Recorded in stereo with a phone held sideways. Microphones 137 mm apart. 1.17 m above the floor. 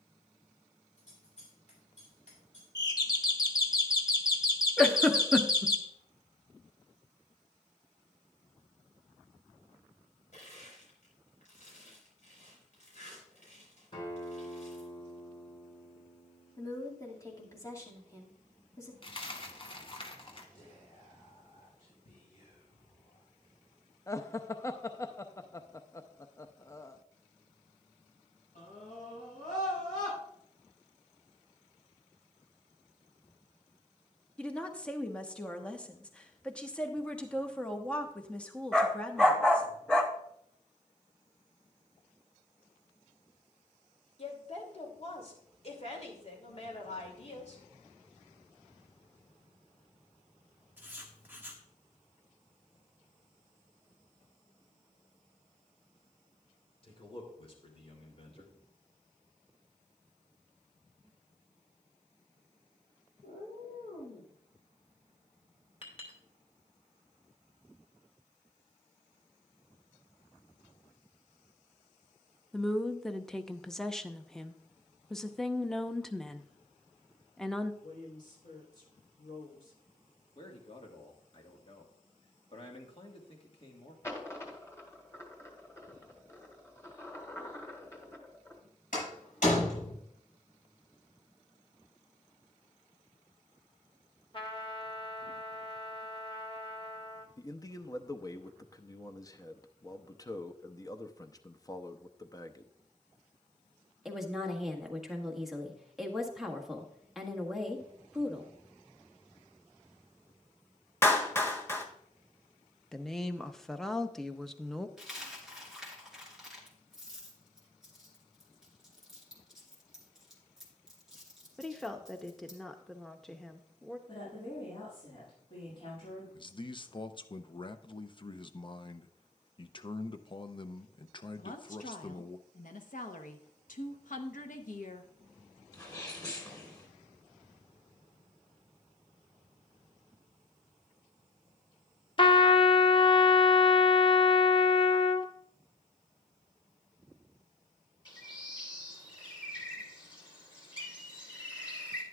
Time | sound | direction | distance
1.0 | scissors | 55° left (ahead or behind) | 6 m
2.8 | a doorbell | 25° left (ahead or behind) | 1.0 m
4.8 | a giggle | 5° left (ahead or behind) | 0.7 m
10.3 | crushing | 65° left (ahead or behind) | 5 m
13.9 | a guitar | 40° left (ahead or behind) | 3.5 m
16.6 | a woman speaking | 25° left (ahead or behind) | 2.5 m
19.0 | a dropped coin | 40° left (ahead or behind) | 1.3 m
20.5 | whispering | 75° left (ahead or behind) | 4 m
24.1 | laughter | 20° left (ahead or behind) | 0.5 m
28.6 | a scream | 80° left | 6.5 m
34.4 | a woman speaking | 10° left (ahead or behind) | 1.2 m
38.7 | a dog barking | 5° left (ahead or behind) | 1.1 m
44.2 | a woman speaking | 50° left (ahead or behind) | 2.5 m
50.8 | writing | 15° right (ahead or behind) | 1.8 m
56.8 | a man speaking | 45° left (ahead or behind) | 3 m
63.2 | a cat meowing | 70° left (ahead or behind) | 5.5 m
65.8 | a clink | 40° left (ahead or behind) | 2 m
72.5 | a woman speaking | 5° left (ahead or behind) | 0.6 m
77.8 | a woman speaking | 90° left | 4 m
80.3 | a man speaking | 45° left (ahead or behind) | 1.7 m
84.0 | a dropped coin | 20° left (ahead or behind) | 1.7 m
88.9 | a door slam | 70° left (ahead or behind) | 6.5 m
94.3 | a trumpet | 40° left (ahead or behind) | 1.2 m
97.4 | a man speaking | 25° left (ahead or behind) | 0.7 m
104.0 | a woman speaking | centre (ahead or behind) | 1.6 m
111.0 | a clap | 15° left (ahead or behind) | 1.2 m
112.9 | a woman speaking | 5° left (ahead or behind) | 0.7 m
115.0 | a dropped coin | 5° right (ahead or behind) | 2.5 m
121.6 | a woman speaking | centre (ahead or behind) | 0.7 m
124.1 | a woman speaking | 40° left (ahead or behind) | 6.5 m
126.3 | a man speaking | 35° left (ahead or behind) | 0.6 m
131.4 | a woman speaking | 75° left (ahead or behind) | 1.0 m
135.7 | a sneeze | 25° left (ahead or behind) | 4 m
142.2 | a trumpet | 35° left (ahead or behind) | 0.6 m
148.1 | a bird | 35° left (ahead or behind) | 2.5 m